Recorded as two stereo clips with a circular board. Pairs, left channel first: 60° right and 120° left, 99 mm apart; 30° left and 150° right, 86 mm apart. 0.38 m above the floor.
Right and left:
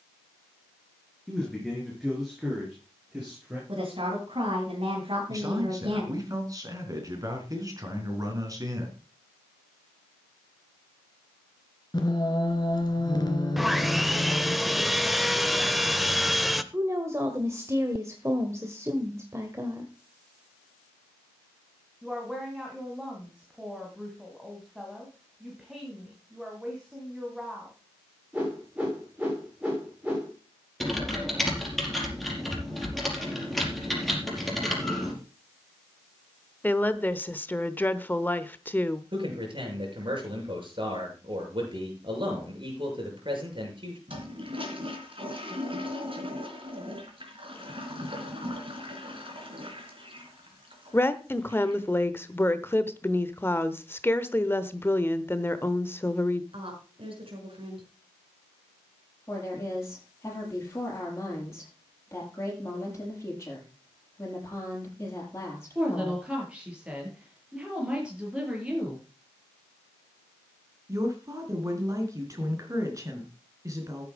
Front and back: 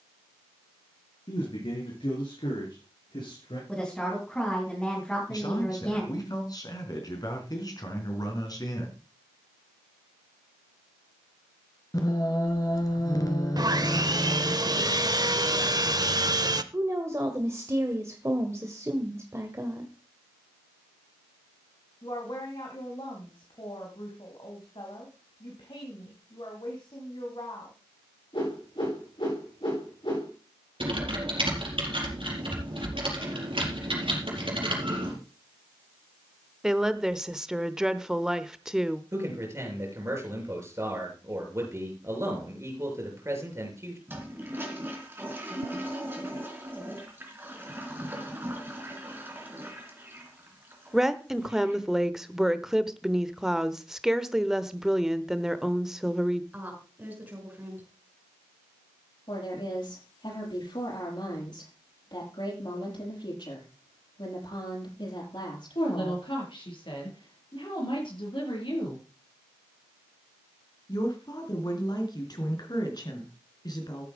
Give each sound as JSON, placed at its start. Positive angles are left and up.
{"t": 1.3, "sound": "a man speaking", "azimuth_deg": 25, "distance_m": 4.5}
{"t": 3.7, "sound": "a woman speaking", "azimuth_deg": 110, "distance_m": 3.5}
{"t": 5.3, "sound": "a man speaking", "azimuth_deg": 70, "distance_m": 4.5}
{"t": 11.9, "sound": "singing", "azimuth_deg": -15, "distance_m": 2.5}
{"t": 13.6, "sound": "sawing", "azimuth_deg": -150, "distance_m": 0.7}
{"t": 16.7, "sound": "a woman speaking", "azimuth_deg": 170, "distance_m": 1.5}
{"t": 22.0, "sound": "a woman speaking", "azimuth_deg": 35, "distance_m": 3.0}
{"t": 28.3, "sound": "a whoosh", "azimuth_deg": 45, "distance_m": 9.0}
{"t": 30.8, "sound": "typing on a keyboard", "azimuth_deg": -150, "distance_m": 4.5}
{"t": 36.6, "sound": "a woman speaking", "azimuth_deg": -80, "distance_m": 0.8}
{"t": 39.1, "sound": "a man speaking", "azimuth_deg": 150, "distance_m": 6.0}
{"t": 44.1, "sound": "a toilet flushing", "azimuth_deg": 145, "distance_m": 3.5}
{"t": 50.9, "sound": "a woman speaking", "azimuth_deg": -70, "distance_m": 0.9}
{"t": 56.5, "sound": "a woman speaking", "azimuth_deg": 140, "distance_m": 5.5}
{"t": 59.3, "sound": "a woman speaking", "azimuth_deg": 5, "distance_m": 8.5}
{"t": 65.8, "sound": "a woman speaking", "azimuth_deg": 40, "distance_m": 6.5}
{"t": 70.9, "sound": "a woman speaking", "azimuth_deg": 65, "distance_m": 4.0}